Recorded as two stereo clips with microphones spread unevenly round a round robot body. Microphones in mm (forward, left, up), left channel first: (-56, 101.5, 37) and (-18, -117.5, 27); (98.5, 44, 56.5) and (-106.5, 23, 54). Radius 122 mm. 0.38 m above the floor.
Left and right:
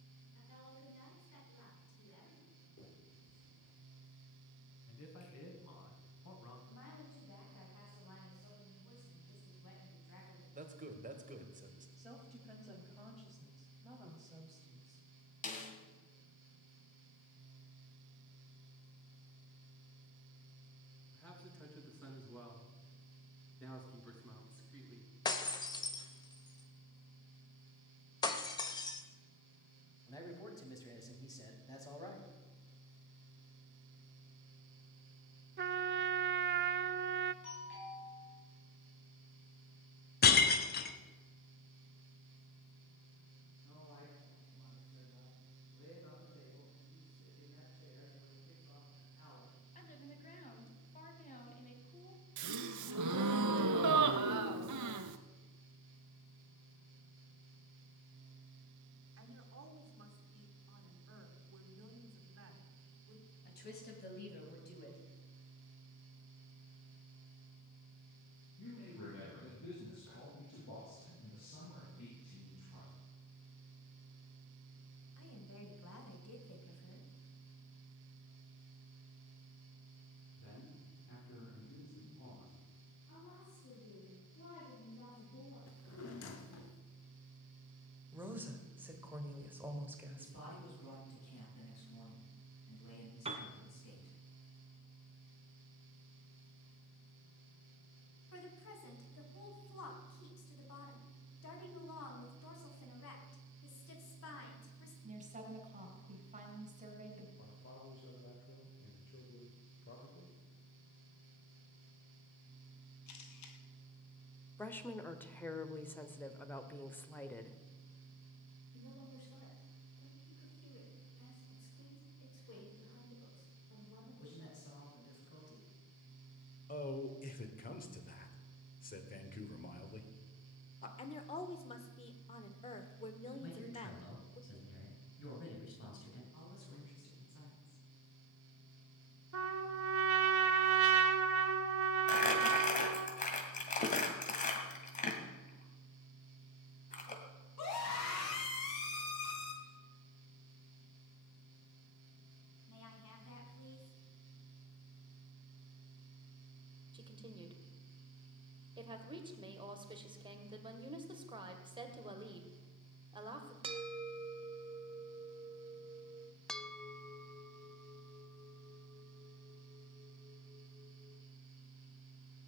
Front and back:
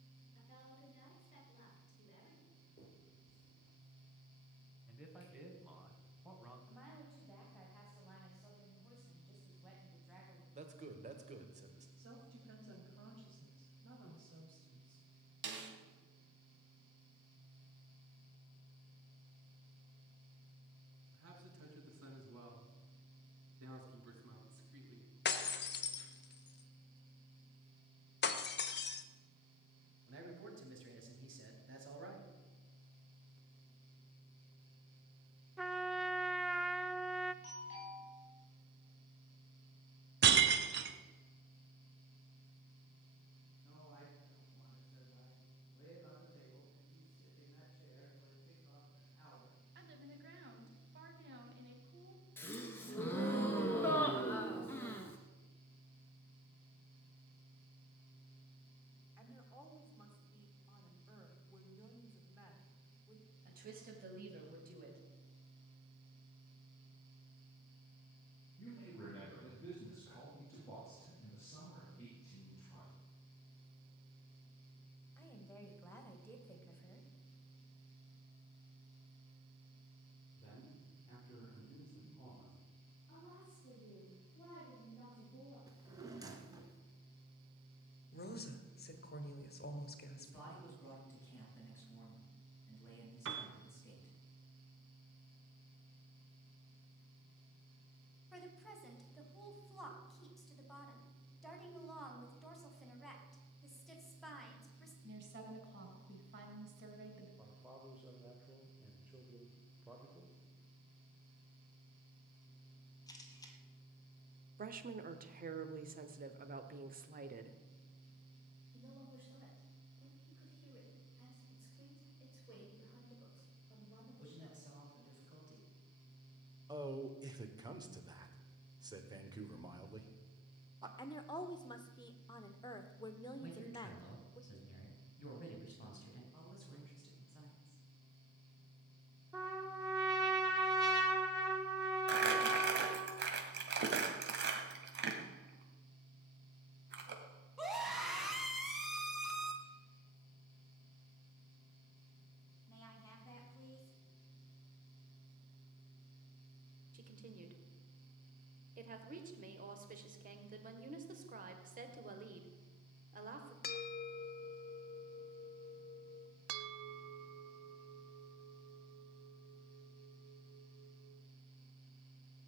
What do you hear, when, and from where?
0.3 s a woman speaking: 70° left, 7 m; by 2.7 s 65° left, 5 m
2.8 s a finger snap: 70° left, 7 m
4.9 s a man speaking: 100° left, 3 m
6.7 s a woman speaking: 95° left, 3.5 m
10.5 s a man speaking: 125° right, 1.9 m
12.0 s a woman speaking: 170° right, 3 m
15.4 s a snare drum: 155° left, 2.5 m
21.1 s a man speaking: 175° right, 4 m
25.2 s breaking glass: 30° left, 1.1 m
30.1 s a man speaking: 175° left, 3.5 m
35.6 s a trumpet: 85° right, 0.5 m
37.4 s a doorbell: 65° left, 10 m
40.2 s breaking glass: 145° left, 1.1 m
43.6 s a man speaking: 85° left, 5.5 m
49.8 s a woman speaking: 155° left, 3.5 m
52.4 s a gasp: 75° right, 0.9 m
59.2 s a woman speaking: 95° right, 2.5 m
63.5 s a woman speaking: 145° left, 2.5 m
68.6 s a man speaking: 85° left, 6.5 m
75.2 s a woman speaking: 85° left, 3 m
80.4 s a man speaking: 75° left, 9.5 m
83.1 s a woman speaking: 80° left, 7.5 m
85.7 s a drawer: 115° left, 1.7 m
88.1 s a woman speaking: 5° right, 1.6 m
90.2 s a man speaking: 85° left, 8.5 m
93.2 s a piano: 145° right, 1.6 m
98.3 s a woman speaking: 95° left, 3.5 m
105.0 s a woman speaking: 135° right, 3 m
107.4 s a man speaking: 105° left, 2.5 m
113.1 s a camera shutter: 80° left, 1.9 m
114.6 s a woman speaking: straight behind, 1.3 m
118.7 s a woman speaking: 105° left, 8 m
124.2 s a man speaking: 135° left, 3.5 m
126.7 s a man speaking: 125° left, 1.9 m
131.0 s a woman speaking: 55° left, 1.3 m
133.4 s a man speaking: 60° left, 5 m
136.3 s a woman speaking: 95° left, 7.5 m
139.3 s a trumpet: 95° right, 2.5 m
142.1 s crumpling: 155° left, 2 m
147.6 s a scream: 95° left, 4 m
152.7 s a woman speaking: 80° left, 4.5 m
156.9 s a woman speaking: 140° right, 2 m
163.6 s a bell: 20° right, 0.9 m
166.5 s a bell: 175° right, 0.6 m